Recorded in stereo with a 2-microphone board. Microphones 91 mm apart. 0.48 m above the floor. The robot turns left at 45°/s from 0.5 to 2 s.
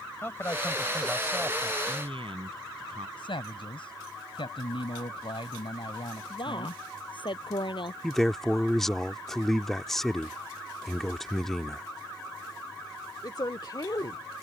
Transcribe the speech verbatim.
How could I come to think I saw something? Savages, Captain Nemo replied in an ironic tone. Yeah, said Coronel. He therefore resolved to leave that city and go to Medina. It's uncanny.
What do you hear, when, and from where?
0.2 s a man speaking: 30° left; by 1.8 s 25° right
1.9 s a man speaking: 75° right (ahead or behind)
3.2 s a man speaking: 70° left (ahead or behind)
6.3 s a woman speaking: 65° left (ahead or behind)
8.0 s a man speaking: 5° left (ahead or behind)
13.2 s a woman speaking: 50° left (ahead or behind)